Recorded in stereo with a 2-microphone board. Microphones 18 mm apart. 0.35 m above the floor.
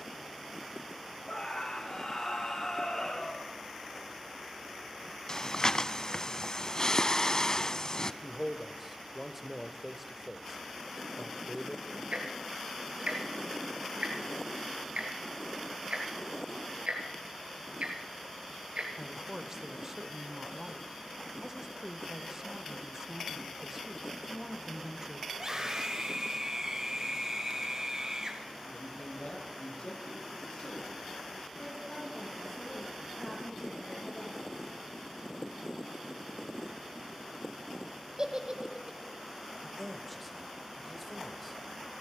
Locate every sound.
1.3 s a scream: 50° left (ahead or behind), 7 m; by 3.4 s 35° left (ahead or behind), 7.5 m
5.3 s breathing: 35° left (ahead or behind), 0.5 m
8.2 s a man speaking: 10° right (ahead or behind), 0.9 m
12.1 s ticking: 75° right (ahead or behind), 3 m
19.0 s a woman speaking: 25° right (ahead or behind), 0.9 m
25.3 s a scream: 35° right (ahead or behind), 1.7 m
28.7 s a man speaking: 80° left, 8.5 m
31.6 s a woman speaking: 20° left (ahead or behind), 7 m
38.2 s a giggle: 40° right (ahead or behind), 1.3 m
39.6 s a man speaking: 5° left (ahead or behind), 1.5 m